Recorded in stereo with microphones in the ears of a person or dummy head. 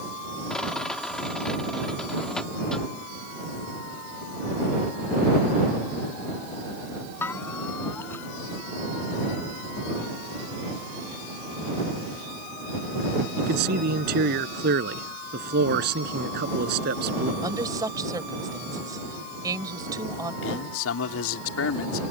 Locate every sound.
0.5 s a rattle: 5° left (ahead or behind)
7.2 s a bell: 15° left (ahead or behind)
13.4 s a man speaking: 55° right (ahead or behind)
17.4 s a woman speaking: 25° right (ahead or behind)
20.4 s a man speaking: 90° left